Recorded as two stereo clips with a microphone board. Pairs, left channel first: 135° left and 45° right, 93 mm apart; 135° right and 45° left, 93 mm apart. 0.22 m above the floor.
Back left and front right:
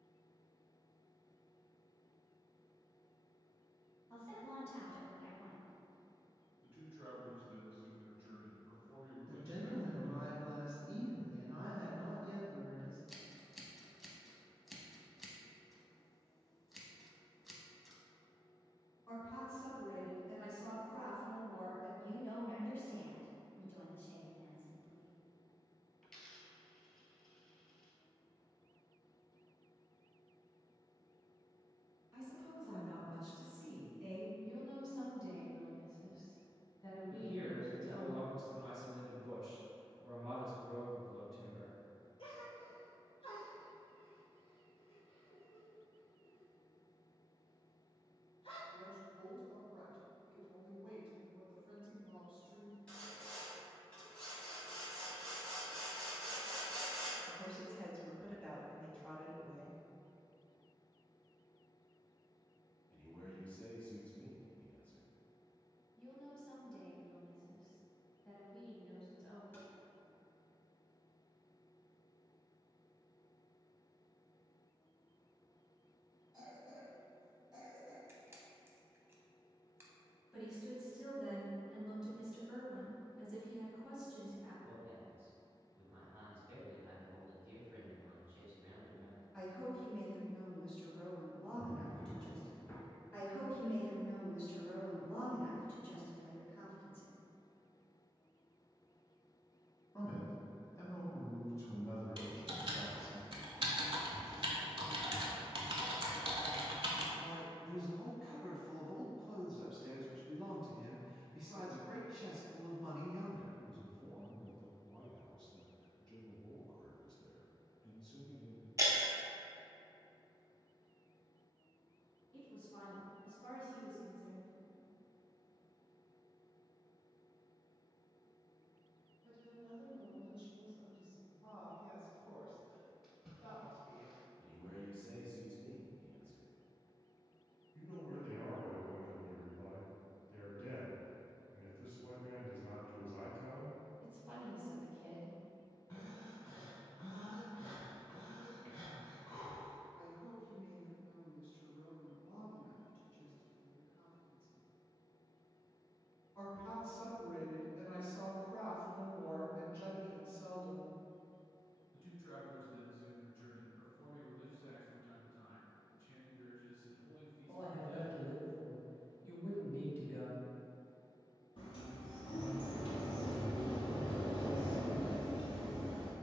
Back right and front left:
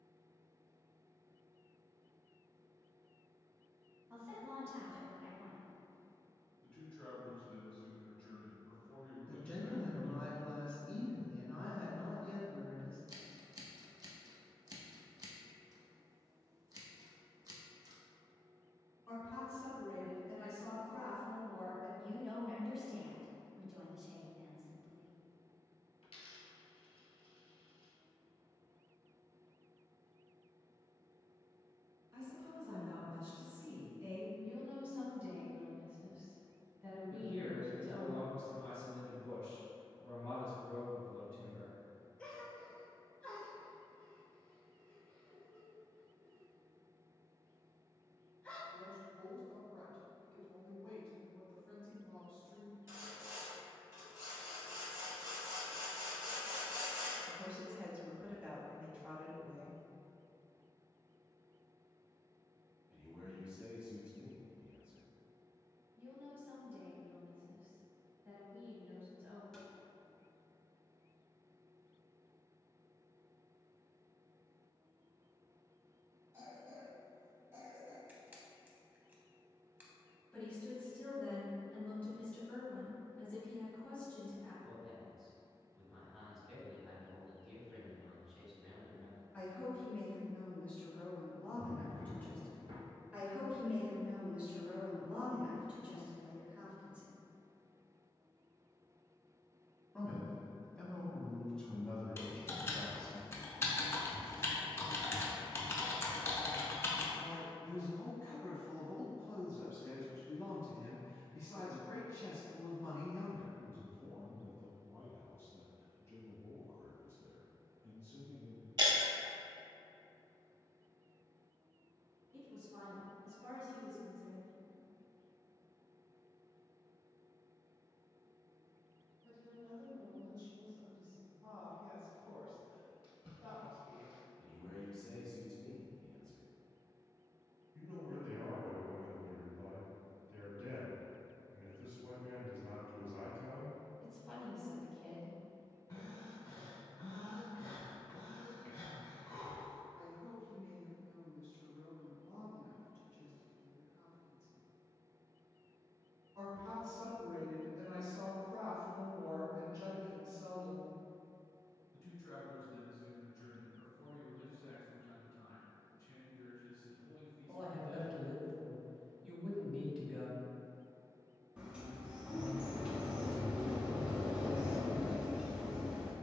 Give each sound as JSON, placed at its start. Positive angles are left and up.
{"t": 4.1, "sound": "a woman speaking", "azimuth_deg": 90, "distance_m": 1.3}
{"t": 6.6, "sound": "a man speaking", "azimuth_deg": -85, "distance_m": 1.2}
{"t": 9.3, "sound": "a woman speaking", "azimuth_deg": -75, "distance_m": 1.2}
{"t": 13.1, "sound": "scissors", "azimuth_deg": 45, "distance_m": 0.6}
{"t": 19.1, "sound": "a woman speaking", "azimuth_deg": -175, "distance_m": 1.6}
{"t": 22.0, "sound": "a woman speaking", "azimuth_deg": 125, "distance_m": 1.0}
{"t": 26.0, "sound": "a dropped coin", "azimuth_deg": -140, "distance_m": 0.7}
{"t": 32.1, "sound": "a woman speaking", "azimuth_deg": 40, "distance_m": 1.7}
{"t": 34.4, "sound": "a woman speaking", "azimuth_deg": 115, "distance_m": 1.5}
{"t": 37.1, "sound": "a man speaking", "azimuth_deg": -130, "distance_m": 1.8}
{"t": 42.2, "sound": "a gasp", "azimuth_deg": 150, "distance_m": 1.0}
{"t": 48.7, "sound": "a woman speaking", "azimuth_deg": -100, "distance_m": 1.1}
{"t": 52.9, "sound": "sawing", "azimuth_deg": 65, "distance_m": 1.8}
{"t": 57.3, "sound": "a woman speaking", "azimuth_deg": 85, "distance_m": 1.0}
{"t": 62.9, "sound": "a man speaking", "azimuth_deg": 95, "distance_m": 1.0}
{"t": 66.0, "sound": "a woman speaking", "azimuth_deg": 60, "distance_m": 1.1}
{"t": 69.5, "sound": "tapping", "azimuth_deg": 150, "distance_m": 0.8}
{"t": 76.3, "sound": "a cough", "azimuth_deg": 30, "distance_m": 1.5}
{"t": 78.1, "sound": "a camera shutter", "azimuth_deg": -10, "distance_m": 0.5}
{"t": 80.3, "sound": "a woman speaking", "azimuth_deg": -115, "distance_m": 1.5}
{"t": 84.6, "sound": "a man speaking", "azimuth_deg": -35, "distance_m": 1.6}
{"t": 89.3, "sound": "a woman speaking", "azimuth_deg": -155, "distance_m": 1.4}
{"t": 91.6, "sound": "a drawer", "azimuth_deg": 70, "distance_m": 0.6}
{"t": 93.1, "sound": "a woman speaking", "azimuth_deg": 105, "distance_m": 1.6}
{"t": 99.9, "sound": "a man speaking", "azimuth_deg": 155, "distance_m": 1.1}
{"t": 102.2, "sound": "typing on a keyboard", "azimuth_deg": -75, "distance_m": 0.5}
{"t": 107.2, "sound": "a man speaking", "azimuth_deg": -130, "distance_m": 1.4}
{"t": 113.6, "sound": "a man speaking", "azimuth_deg": -150, "distance_m": 1.7}
{"t": 118.8, "sound": "breaking glass", "azimuth_deg": 10, "distance_m": 0.7}
{"t": 122.3, "sound": "a woman speaking", "azimuth_deg": 75, "distance_m": 1.6}
{"t": 129.2, "sound": "a woman speaking", "azimuth_deg": 25, "distance_m": 2.0}
{"t": 131.4, "sound": "a woman speaking", "azimuth_deg": 110, "distance_m": 1.5}
{"t": 133.0, "sound": "a splash", "azimuth_deg": 40, "distance_m": 1.3}
{"t": 134.4, "sound": "a man speaking", "azimuth_deg": 160, "distance_m": 1.0}
{"t": 137.7, "sound": "a man speaking", "azimuth_deg": 90, "distance_m": 1.3}
{"t": 144.0, "sound": "a woman speaking", "azimuth_deg": -55, "distance_m": 0.9}
{"t": 145.9, "sound": "breathing", "azimuth_deg": -170, "distance_m": 2.0}
{"t": 149.9, "sound": "a woman speaking", "azimuth_deg": -170, "distance_m": 1.5}
{"t": 156.3, "sound": "a woman speaking", "azimuth_deg": 75, "distance_m": 1.9}
{"t": 161.9, "sound": "a man speaking", "azimuth_deg": -170, "distance_m": 2.0}
{"t": 167.5, "sound": "a man speaking", "azimuth_deg": 125, "distance_m": 1.1}
{"t": 171.6, "sound": "a sliding door", "azimuth_deg": 125, "distance_m": 0.7}